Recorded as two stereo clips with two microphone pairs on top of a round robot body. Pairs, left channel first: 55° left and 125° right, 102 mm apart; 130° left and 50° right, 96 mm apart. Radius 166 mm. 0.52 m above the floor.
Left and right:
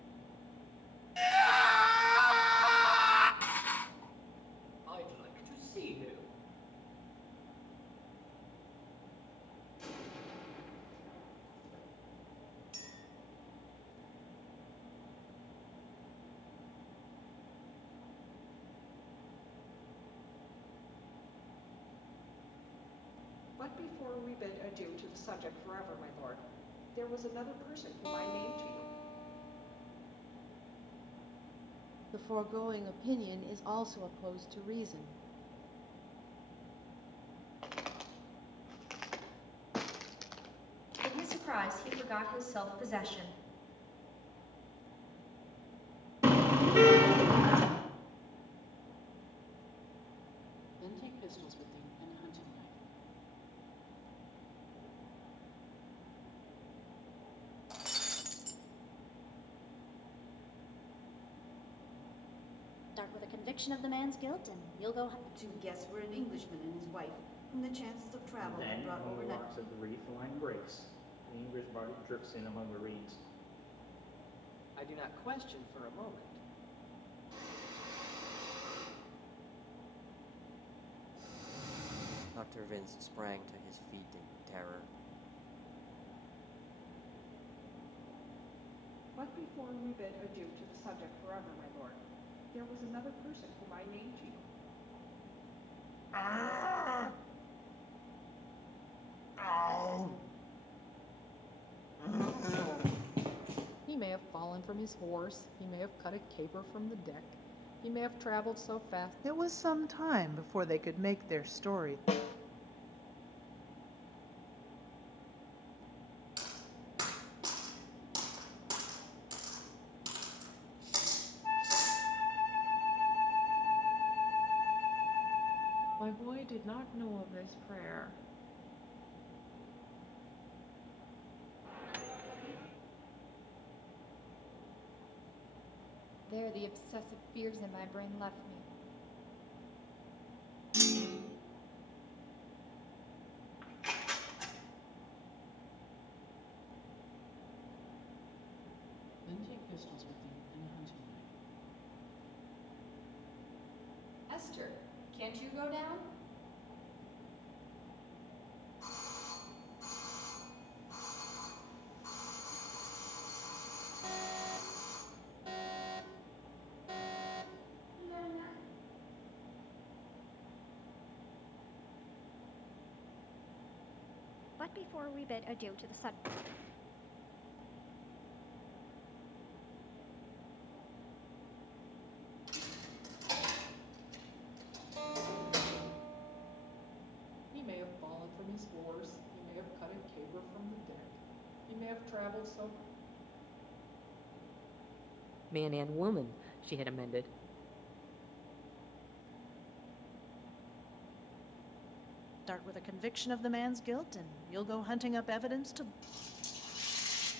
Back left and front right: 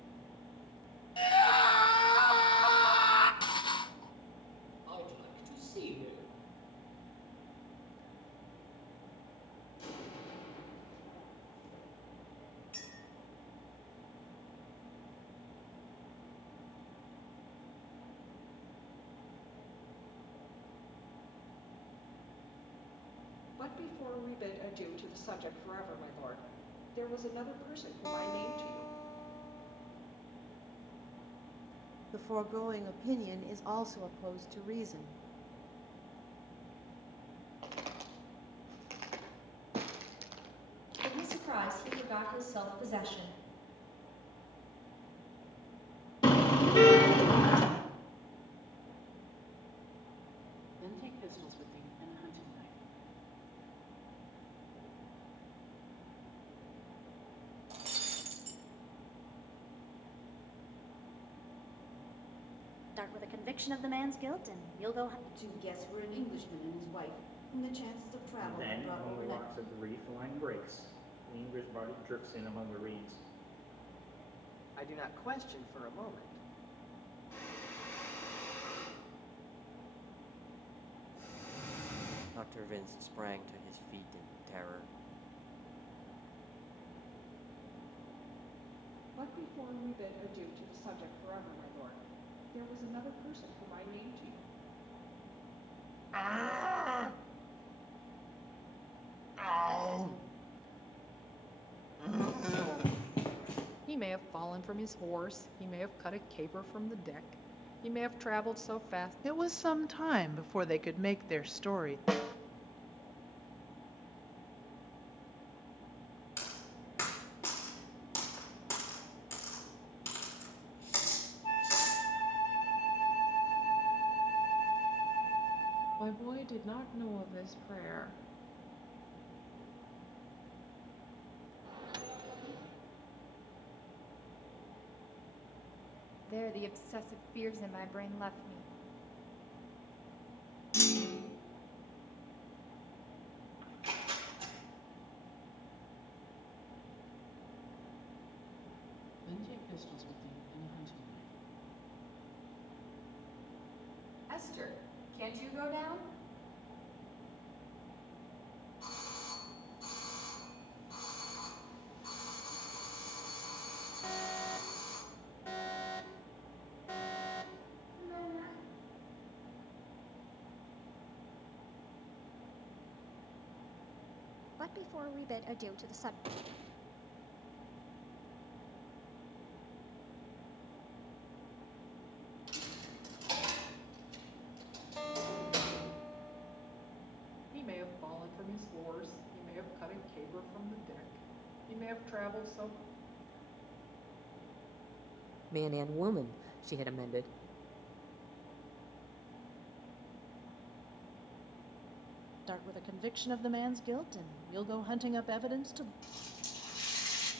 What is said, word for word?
I'd like to see him. But before we bid adieu to the subject forever, my lord, there was another person whom I named to you. The foregoing opinion is also opposed to reason. In his surprise, he forgot his self-possession. Then take pistols with thee and a hunting knife. Start with a conviction of the man's guilt, and you'll go. Two guests were an Englishman and his wife, whom the chances of travel had brought overnight. Then, when the rocks of the reef line breaks, the English body drifts in among the reeds. I do not question for a moment. Doctor Vince sprang to his feet in terror. But before we bid adieu to the subject forever, my lord, there was another person whom I named to you. Ah! Ow! He may have fallen from his horse. He may have cut a caper from the deck. He may have traveled so fast. It was some time before they could make their story. My boy did not know of this prayer. There, the obsessive fears in my brain left me. Then take pistols with thee and a hunting knife. Esther, can't you go down? But before we bid adieu to the subject. He may have fallen from his horse. He may have cut a caper from the deck. He may have traveled so. Man and woman, she had amended. Start with a conviction of the man's guilt, and you'll go hunting up evidence to...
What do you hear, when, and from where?
1.2 s a scream: 150° left, 1.6 m
3.4 s dishes clattering: 125° left, 0.6 m
4.9 s a man speaking: 50° right, 6 m
9.8 s an explosion: 140° left, 3.5 m
12.7 s a clink: 155° right, 5 m
23.6 s a woman speaking: 105° left, 2.5 m
28.1 s a guitar: 80° left, 0.7 m
32.1 s a woman speaking: 95° right, 1.1 m
37.6 s footsteps: 40° right, 3 m; by 42.0 s 60° left, 0.7 m
41.0 s a woman speaking: 40° right, 6.5 m
46.2 s a car horn: 175° left, 3.5 m
50.8 s a woman speaking: 20° left, 4 m
57.7 s breaking glass: 40° right, 1.0 m
63.0 s a woman speaking: 20° left, 1.4 m
65.3 s a woman speaking: 150° left, 4.5 m
68.4 s a man speaking: 10° left, 3.5 m
74.8 s a man speaking: 80° left, 2 m
77.3 s breathing: 165° right, 3.5 m
82.3 s a man speaking: 95° right, 0.9 m
89.2 s a woman speaking: 60° right, 2.5 m
96.1 s a shout: 35° left, 1.4 m
102.2 s running footsteps: 165° left, 2.5 m; by 103.7 s 165° right, 2.5 m
103.9 s a woman speaking: 55° left, 1.1 m
109.2 s a woman speaking: 135° right, 0.6 m
112.1 s a snare drum: 40° left, 0.5 m
116.4 s a dropped coin: 165° right, 6 m
121.4 s a flute: 120° left, 4.5 m
126.0 s a woman speaking: 120° left, 1.5 m
131.7 s a microwave: 55° right, 0.8 m
136.3 s a woman speaking: 75° left, 1.7 m
140.7 s a clunk: straight behind, 1.0 m
143.6 s tearing paper: 40° right, 5.5 m
149.2 s a woman speaking: 95° left, 6.5 m
154.3 s a woman speaking: 110° right, 5 m
158.8 s a doorbell: 115° left, 5.5 m
164.0 s an alarm: 160° right, 2 m
168.0 s a child speaking: 100° right, 7.5 m
174.6 s a woman speaking: 10° right, 0.7 m
176.2 s a gunshot: 50° right, 0.8 m
182.5 s a dropped coin: 80° right, 5 m
185.0 s a guitar: 140° right, 3 m
187.5 s a woman speaking: 125° right, 3 m
195.5 s a man speaking: 60° right, 0.7 m
202.5 s a woman speaking: 35° right, 0.8 m
206.0 s a running tap: 95° left, 3.5 m